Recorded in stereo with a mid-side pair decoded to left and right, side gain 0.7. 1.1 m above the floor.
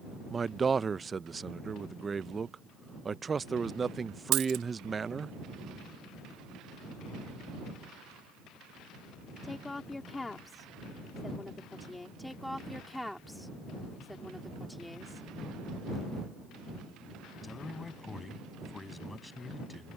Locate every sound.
0.3 s a man speaking: 20° right
4.3 s a dropped coin: 65° right
9.4 s a woman speaking: 15° left
12.2 s a woman speaking: 5° left
17.4 s a man speaking: 15° left